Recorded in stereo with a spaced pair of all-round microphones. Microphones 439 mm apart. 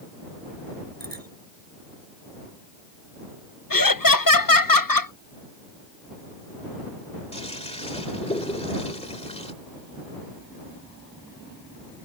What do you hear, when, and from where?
1.0 s a bicycle bell: 50° right (ahead or behind)
3.7 s laughter: 50° left (ahead or behind)
7.3 s a toilet flushing: 15° left (ahead or behind)